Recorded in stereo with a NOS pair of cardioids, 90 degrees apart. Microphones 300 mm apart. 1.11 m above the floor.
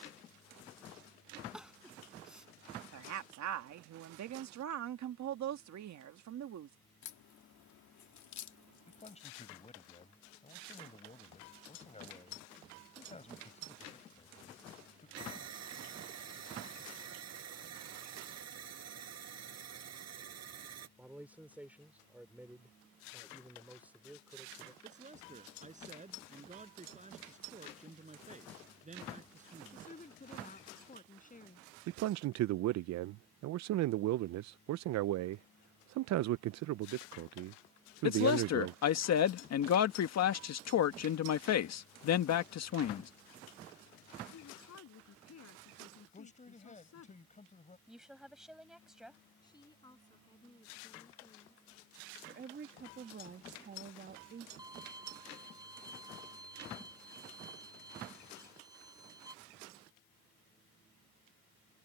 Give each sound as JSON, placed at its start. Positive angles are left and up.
{"t": 1.5, "sound": "crying", "azimuth_deg": 0}
{"t": 2.9, "sound": "a woman speaking", "azimuth_deg": -65}
{"t": 7.0, "sound": "a crack", "azimuth_deg": 70}
{"t": 8.9, "sound": "a man speaking", "azimuth_deg": 20}
{"t": 15.2, "sound": "sawing", "azimuth_deg": -55}
{"t": 21.0, "sound": "a man speaking", "azimuth_deg": -5}
{"t": 24.8, "sound": "a man speaking", "azimuth_deg": -25}
{"t": 29.7, "sound": "a woman speaking", "azimuth_deg": 25}
{"t": 31.9, "sound": "a man speaking", "azimuth_deg": -65}
{"t": 38.0, "sound": "a man speaking", "azimuth_deg": 60}
{"t": 44.3, "sound": "a woman speaking", "azimuth_deg": 60}
{"t": 46.1, "sound": "a man speaking", "azimuth_deg": 25}
{"t": 47.9, "sound": "a woman speaking", "azimuth_deg": 0}
{"t": 49.4, "sound": "a woman speaking", "azimuth_deg": 15}
{"t": 52.3, "sound": "a woman speaking", "azimuth_deg": -35}
{"t": 54.6, "sound": "a violin", "azimuth_deg": -15}